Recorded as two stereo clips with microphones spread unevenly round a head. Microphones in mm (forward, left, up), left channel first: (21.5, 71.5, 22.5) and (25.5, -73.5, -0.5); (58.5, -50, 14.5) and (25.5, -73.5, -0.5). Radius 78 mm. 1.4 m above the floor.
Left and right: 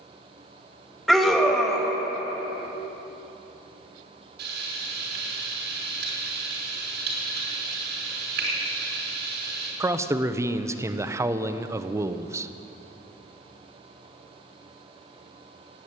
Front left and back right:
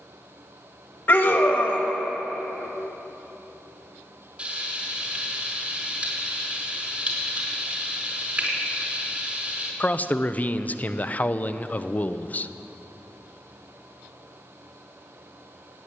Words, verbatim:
Across the ravines came the howling of wolves.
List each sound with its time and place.
1.1 s a scream: 5° left, 1.6 m
4.4 s frying: 85° right, 5 m
9.8 s a man speaking: 25° right, 0.8 m